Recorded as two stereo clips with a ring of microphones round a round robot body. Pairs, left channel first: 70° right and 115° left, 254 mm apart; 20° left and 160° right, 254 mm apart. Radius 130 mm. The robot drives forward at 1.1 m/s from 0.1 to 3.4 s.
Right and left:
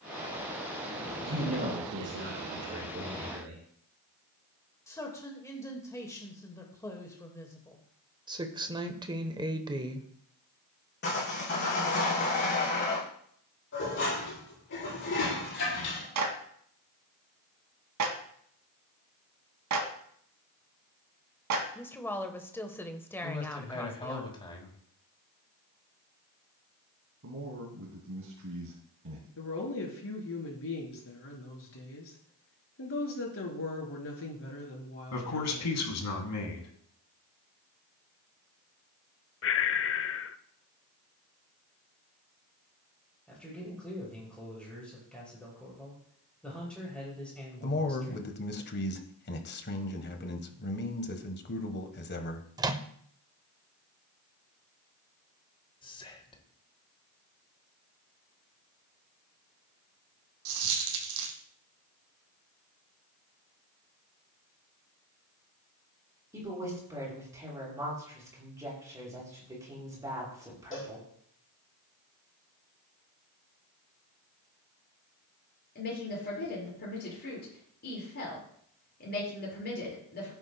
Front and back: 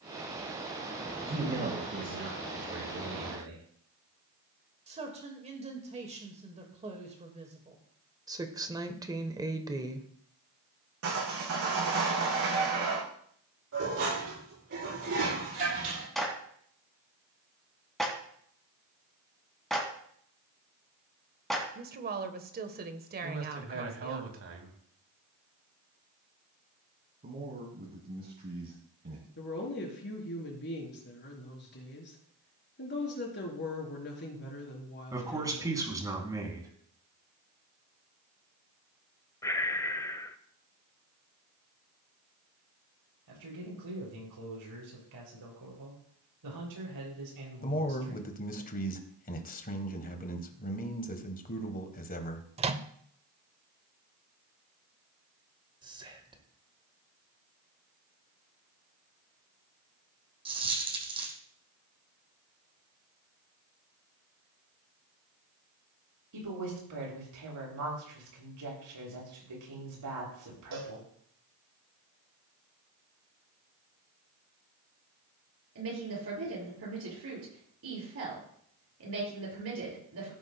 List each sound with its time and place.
1.3 s a man speaking: 155° left, 2.5 m; by 3.6 s 170° left, 4.5 m
4.9 s a man speaking: 130° right, 1.6 m
8.3 s a woman speaking: 155° left, 1.1 m
11.0 s sawing: 120° right, 5 m
13.7 s dishes clattering: 115° right, 8 m
16.1 s a clap: 110° left, 2.5 m
21.8 s a woman speaking: 145° right, 1.3 m
23.2 s a man speaking: 135° right, 2.5 m
27.2 s a man speaking: 150° left, 2.5 m
29.4 s a woman speaking: 25° right, 4 m
35.1 s a man speaking: 80° right, 3 m
39.4 s breathing: 55° right, 0.6 m
43.3 s a man speaking: 155° right, 7.5 m
47.6 s a man speaking: 30° right, 1.5 m
52.6 s a microwave: 170° left, 0.7 m
55.8 s whispering: 110° right, 1.3 m
60.5 s a dropped coin: 130° left, 2 m
66.3 s a woman speaking: 170° right, 7 m
70.7 s a cowbell: 130° right, 5 m
75.8 s a woman speaking: 120° right, 6.5 m